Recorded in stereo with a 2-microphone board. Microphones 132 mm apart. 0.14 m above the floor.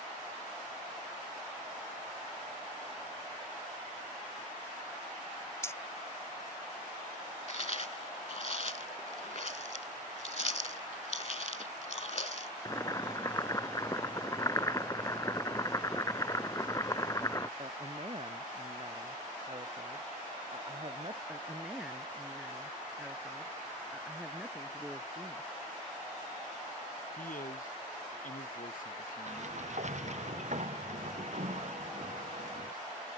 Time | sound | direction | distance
5.6 | keys jangling | 20° left (ahead or behind) | ?
7.5 | chewing | 45° left (ahead or behind) | ?
12.7 | boiling | 25° left (ahead or behind) | ?
17.6 | a man speaking | 40° right (ahead or behind) | ?
21.3 | a man speaking | 5° right (ahead or behind) | ?
27.2 | a man speaking | 75° left (ahead or behind) | ?
29.3 | a sliding door | 55° right (ahead or behind) | ?